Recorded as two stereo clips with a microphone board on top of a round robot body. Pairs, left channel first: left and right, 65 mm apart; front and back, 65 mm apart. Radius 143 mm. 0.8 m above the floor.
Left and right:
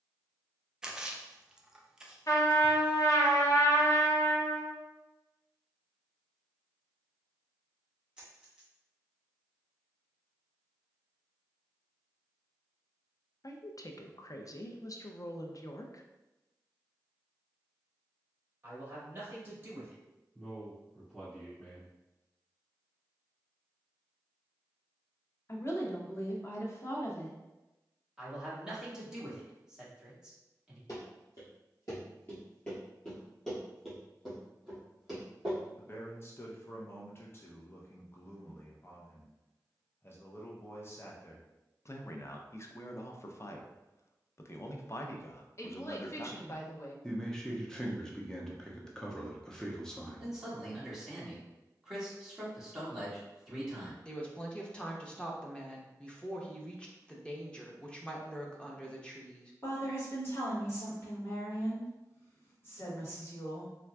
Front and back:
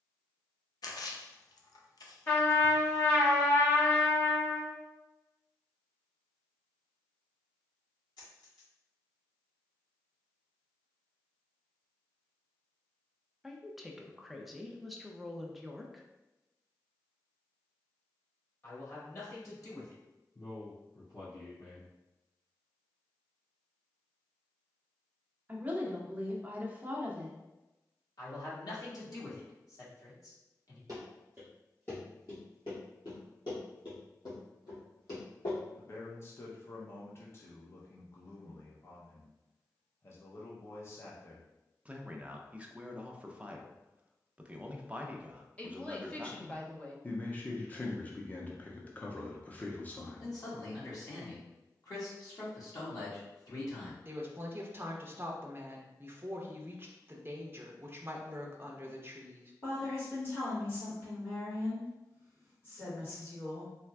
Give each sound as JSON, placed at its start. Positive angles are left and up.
{"t": 0.8, "sound": "a splash", "azimuth_deg": -10, "distance_m": 0.6}
{"t": 2.3, "sound": "a trumpet", "azimuth_deg": 50, "distance_m": 1.4}
{"t": 8.2, "sound": "a dropped coin", "azimuth_deg": -15, "distance_m": 1.3}
{"t": 13.4, "sound": "a woman speaking", "azimuth_deg": 90, "distance_m": 0.5}
{"t": 18.6, "sound": "a man speaking", "azimuth_deg": -35, "distance_m": 1.9}
{"t": 20.3, "sound": "a man speaking", "azimuth_deg": -5, "distance_m": 1.9}
{"t": 25.5, "sound": "a woman speaking", "azimuth_deg": 120, "distance_m": 0.9}
{"t": 28.2, "sound": "a man speaking", "azimuth_deg": -10, "distance_m": 1.6}
{"t": 30.9, "sound": "running footsteps", "azimuth_deg": 130, "distance_m": 0.9}
{"t": 35.8, "sound": "a man speaking", "azimuth_deg": 40, "distance_m": 0.8}
{"t": 41.9, "sound": "a man speaking", "azimuth_deg": 115, "distance_m": 0.6}
{"t": 45.6, "sound": "a woman speaking", "azimuth_deg": 65, "distance_m": 0.7}
{"t": 47.0, "sound": "a man speaking", "azimuth_deg": 20, "distance_m": 0.8}
{"t": 50.2, "sound": "a man speaking", "azimuth_deg": -10, "distance_m": 1.8}
{"t": 54.0, "sound": "a woman speaking", "azimuth_deg": 155, "distance_m": 0.7}
{"t": 59.6, "sound": "a woman speaking", "azimuth_deg": 45, "distance_m": 1.5}